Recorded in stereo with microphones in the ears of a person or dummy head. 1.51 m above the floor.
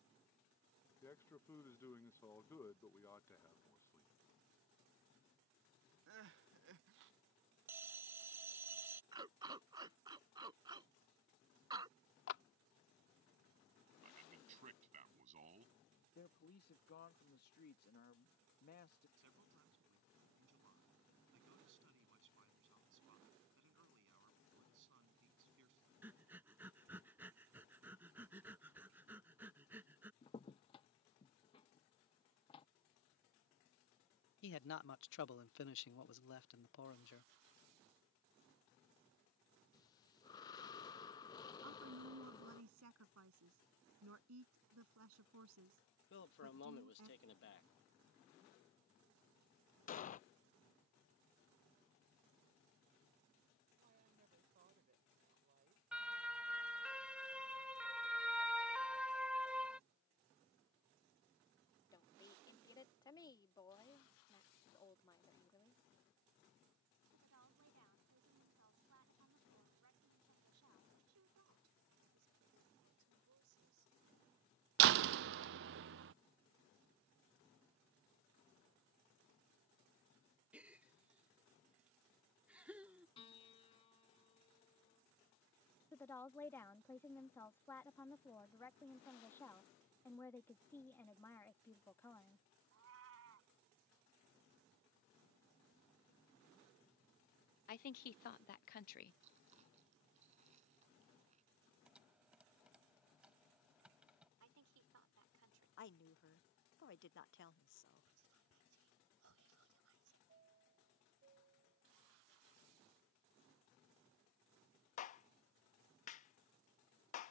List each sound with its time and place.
1.0 s a man speaking: 15° left (ahead or behind)
6.1 s crying: 60° right (ahead or behind)
7.7 s a bell: 10° right (ahead or behind)
9.1 s a dog barking: 20° right (ahead or behind)
12.3 s a clap: 70° left (ahead or behind)
14.0 s a man speaking: 35° right (ahead or behind)
16.1 s a man speaking: 50° left (ahead or behind)
19.2 s a man speaking: 65° right (ahead or behind)
26.0 s breathing: 10° right (ahead or behind)
30.2 s a crack: 30° left (ahead or behind)
34.4 s a man speaking: 70° left (ahead or behind)
39.7 s breathing: 25° left (ahead or behind)
41.6 s a woman speaking: 80° right
46.1 s a man speaking: 65° left (ahead or behind)
49.9 s an explosion: 40° left (ahead or behind)
53.8 s a woman speaking: 45° right (ahead or behind)
55.9 s a siren: 5° right (ahead or behind)
61.9 s a woman speaking: 20° left (ahead or behind)
67.1 s a woman speaking: 90° right
70.9 s a woman speaking: 85° right
74.8 s a door slam: 60° right (ahead or behind)
80.5 s a gasp: 5° right (ahead or behind)
83.2 s a piano: 30° left (ahead or behind)
85.9 s a woman speaking: 15° left (ahead or behind)
92.7 s a cat meowing: 75° right (ahead or behind)
97.7 s a woman speaking: 50° left (ahead or behind)
99.2 s chewing: 35° right (ahead or behind)
101.9 s typing on a keyboard: 5° right (ahead or behind)
104.4 s a woman speaking: 80° right
105.8 s a woman speaking: 60° left (ahead or behind)
108.0 s whispering: 75° right (ahead or behind)
110.3 s a chime: 45° right (ahead or behind)
115.0 s a clap: 35° left (ahead or behind)